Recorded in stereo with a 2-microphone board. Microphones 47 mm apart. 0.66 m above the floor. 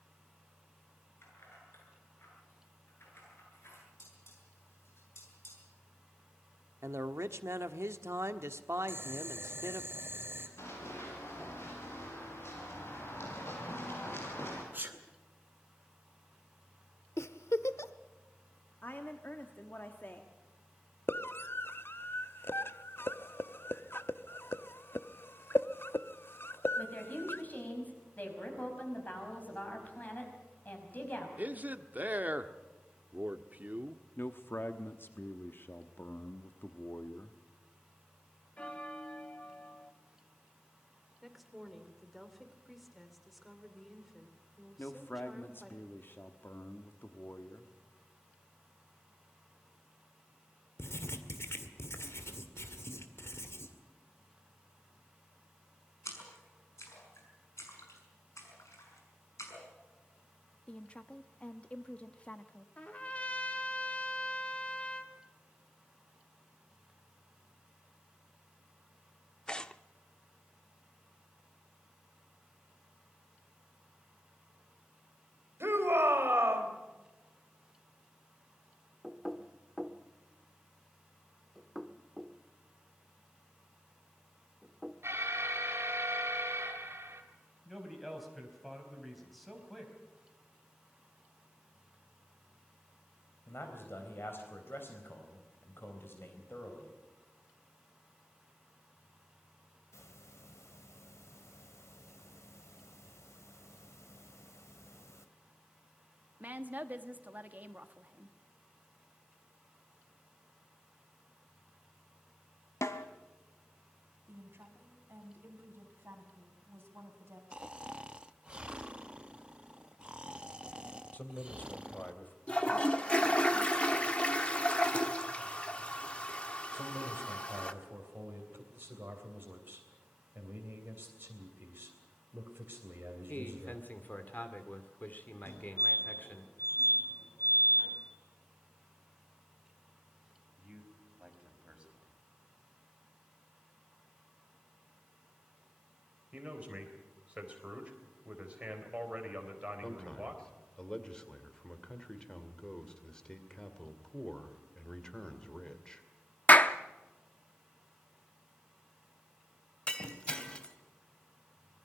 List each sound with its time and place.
1.2 s keys jangling: 60° left (ahead or behind), 8 m
4.0 s dishes clattering: 55° left (ahead or behind), 7.5 m
6.8 s a man speaking: 65° right (ahead or behind), 1.1 m
8.9 s boiling: 50° right (ahead or behind), 3.5 m
10.6 s running footsteps: 60° left (ahead or behind), 8 m; by 14.6 s 50° left (ahead or behind), 6 m
14.7 s a sneeze: 40° right (ahead or behind), 2 m
17.2 s a giggle: 70° left (ahead or behind), 0.9 m
18.8 s a woman speaking: 45° left (ahead or behind), 1.4 m
21.1 s a scream: 50° left (ahead or behind), 0.9 m
26.8 s a woman speaking: 35° left (ahead or behind), 5.5 m
31.4 s a man speaking: 35° right (ahead or behind), 1.2 m
34.2 s a man speaking: 50° left (ahead or behind), 1.0 m
38.6 s a bell: 25° left (ahead or behind), 1.3 m
41.2 s a woman speaking: centre (ahead or behind), 3 m
44.8 s a man speaking: 50° left (ahead or behind), 1.6 m
50.8 s writing: 65° left (ahead or behind), 1.9 m
56.0 s a splash: 85° left, 5.5 m
60.7 s a woman speaking: 25° left (ahead or behind), 1.1 m
62.8 s a trumpet: 30° left (ahead or behind), 2.0 m
69.5 s tearing paper: 15° left (ahead or behind), 0.6 m
75.6 s a shout: 55° right (ahead or behind), 3.5 m
79.0 s knocking: centre (ahead or behind), 1.1 m
85.0 s an alarm: 60° right (ahead or behind), 3.5 m
87.7 s a man speaking: centre (ahead or behind), 3.5 m
93.5 s a man speaking: 50° left (ahead or behind), 4.5 m
99.9 s a hiss: 80° left, 1.5 m
106.4 s a woman speaking: 35° right (ahead or behind), 1.3 m
112.8 s a snare drum: 75° left (ahead or behind), 1.4 m
114.3 s a woman speaking: 50° right (ahead or behind), 4 m
117.5 s snoring: 20° right (ahead or behind), 0.5 m
121.1 s a man speaking: 35° left (ahead or behind), 2.5 m
122.5 s a toilet flushing: 25° left (ahead or behind), 1.3 m
126.7 s a man speaking: 45° right (ahead or behind), 3 m
133.3 s a man speaking: 40° left (ahead or behind), 2.5 m
135.5 s a fire alarm: 60° left (ahead or behind), 7 m
140.6 s a man speaking: 20° right (ahead or behind), 4 m
146.3 s a man speaking: 25° right (ahead or behind), 4 m
149.8 s a man speaking: 20° left (ahead or behind), 2.5 m
156.5 s a clap: 30° left (ahead or behind), 0.8 m
159.9 s breaking glass: 20° left (ahead or behind), 1.9 m